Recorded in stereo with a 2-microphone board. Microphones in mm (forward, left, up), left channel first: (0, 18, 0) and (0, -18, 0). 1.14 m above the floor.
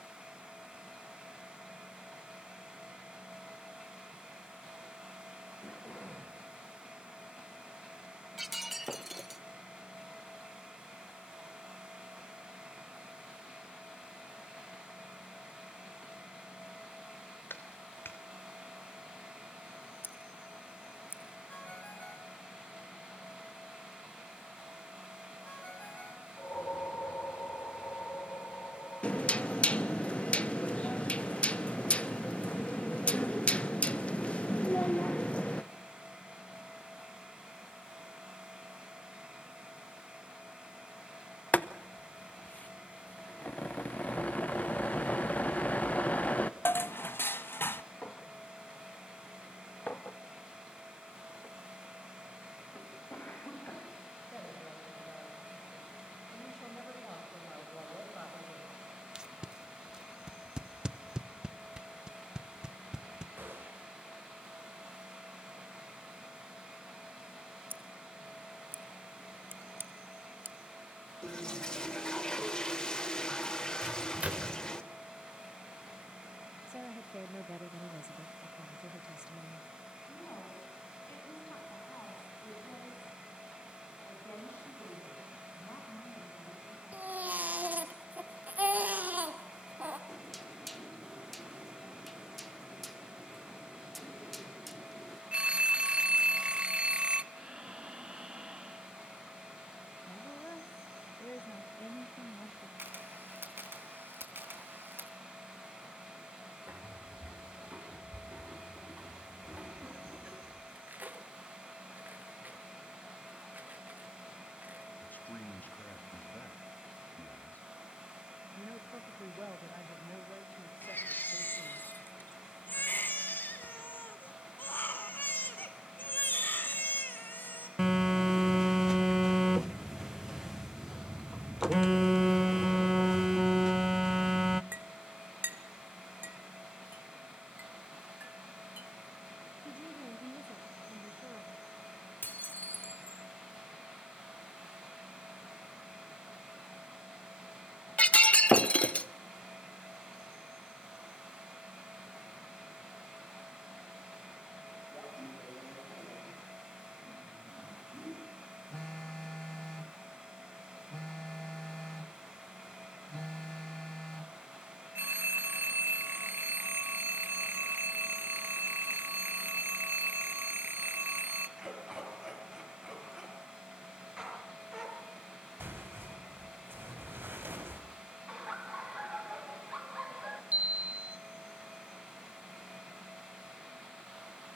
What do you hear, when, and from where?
5.6 s throat clearing: 65° left (ahead or behind), 9 m
8.4 s breaking glass: 5° right (ahead or behind), 1.1 m
17.5 s a clap: 80° left, 2.5 m
20.0 s scissors: 75° left (ahead or behind), 2 m
21.5 s a ringtone: 40° left (ahead or behind), 6.5 m
26.4 s a whoosh: 80° left, 2 m
29.0 s knocking: 35° left (ahead or behind), 0.9 m
34.6 s a child speaking: 55° left (ahead or behind), 2.5 m
41.5 s boiling: 45° left (ahead or behind), 1.0 m
46.6 s dishes clattering: 80° left, 0.8 m
48.0 s a clink: 40° left (ahead or behind), 0.9 m
52.8 s a cough: 60° left (ahead or behind), 7 m
54.3 s a woman speaking: 15° left (ahead or behind), 5.5 m
59.1 s tape being pulled: 20° right (ahead or behind), 0.8 m
63.4 s a gunshot: 80° right, 3.5 m
67.7 s scissors: 65° right (ahead or behind), 1.3 m
71.2 s a toilet flushing: 20° left (ahead or behind), 2 m
73.8 s a microwave: 40° right (ahead or behind), 4 m
76.7 s a woman speaking: 20° right (ahead or behind), 0.8 m
80.1 s a woman speaking: 75° left (ahead or behind), 9 m
86.9 s a baby crying: 45° right (ahead or behind), 2.5 m
90.1 s knocking: 5° left (ahead or behind), 2 m
95.3 s a phone ringing: 30° right (ahead or behind), 0.8 m
97.3 s breathing: 20° right (ahead or behind), 1.7 m
100.1 s a woman speaking: 50° left (ahead or behind), 0.8 m
102.8 s a camera shutter: 80° right, 3.5 m
106.7 s footsteps: 65° right (ahead or behind), 6.5 m; by 110.6 s 30° right (ahead or behind), 5.5 m
110.7 s cutlery clinking: 55° right (ahead or behind), 1.2 m
115.0 s a man speaking: 55° left (ahead or behind), 1.9 m
118.5 s a man speaking: 50° right (ahead or behind), 1.7 m
120.8 s a baby crying: 60° left (ahead or behind), 2.5 m
127.8 s a phone buzzing: 15° right (ahead or behind), 0.7 m
134.7 s a clink: 60° right (ahead or behind), 1.6 m
139.6 s a woman speaking: 35° right (ahead or behind), 1.7 m
142.2 s dishes clattering: 60° left (ahead or behind), 2.5 m
148.0 s breaking glass: 35° left (ahead or behind), 0.9 m
154.9 s laughter: 5° left (ahead or behind), 6.5 m
158.7 s a phone buzzing: 25° left (ahead or behind), 0.8 m
164.9 s a phone ringing: 75° right (ahead or behind), 1.3 m
171.6 s a dog barking: 20° right (ahead or behind), 6 m
175.6 s tearing paper: 80° right, 5.5 m
178.3 s laughter: 20° right (ahead or behind), 2.5 m
180.5 s a chime: 40° right (ahead or behind), 1.2 m